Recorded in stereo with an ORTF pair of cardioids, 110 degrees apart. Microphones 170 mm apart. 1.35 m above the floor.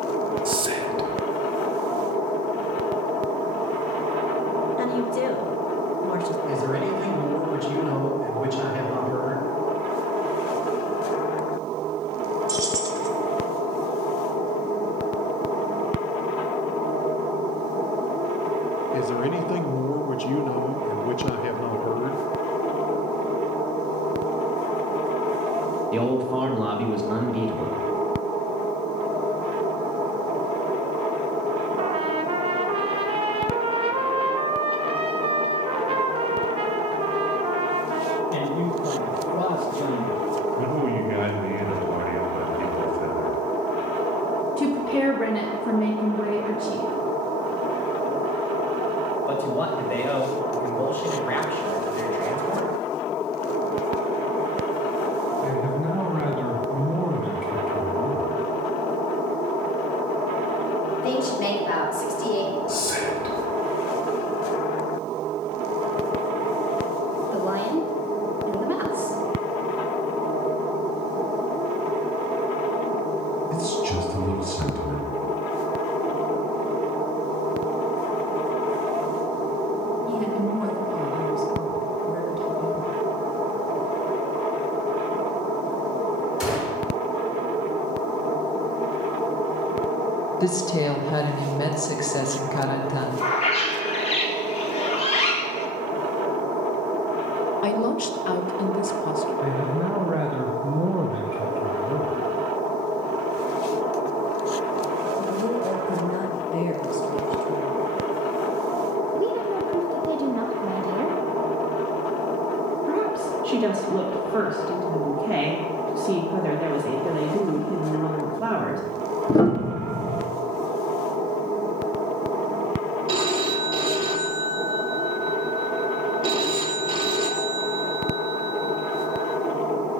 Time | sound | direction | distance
0.5 | whispering | 30° right | 0.7 m
4.8 | a woman speaking | 65° left | 0.7 m
6.5 | a man speaking | straight ahead | 2 m
12.5 | keys jangling | 20° right | 0.8 m
18.9 | a man speaking | 50° left | 0.5 m
25.9 | a man speaking | 5° right | 1.5 m
31.8 | a trumpet | 35° right | 0.7 m
38.3 | a man speaking | 55° left | 0.9 m
40.6 | a man speaking | 65° right | 1.5 m
44.6 | a woman speaking | 10° left | 1.2 m
49.3 | a man speaking | 10° left | 1.8 m
55.4 | a man speaking | straight ahead | 2.5 m
61.0 | a woman speaking | 60° left | 1.3 m
62.7 | whispering | 65° left | 1.2 m
67.3 | a woman speaking | 10° right | 1.2 m
73.5 | a man speaking | 5° right | 2 m
80.1 | a woman speaking | straight ahead | 2.5 m
86.4 | a gunshot | 5° right | 1.9 m
90.4 | a woman speaking | 20° left | 1.0 m
93.2 | a bird | 35° left | 1.2 m
97.6 | a woman speaking | 55° left | 0.6 m
99.4 | a man speaking | 20° right | 0.7 m
105.2 | a woman speaking | 50° left | 0.7 m
109.1 | a woman speaking | 20° right | 0.6 m
112.9 | a woman speaking | 10° right | 1.5 m
119.3 | a piano | 25° left | 0.7 m
123.1 | a phone ringing | 30° right | 0.7 m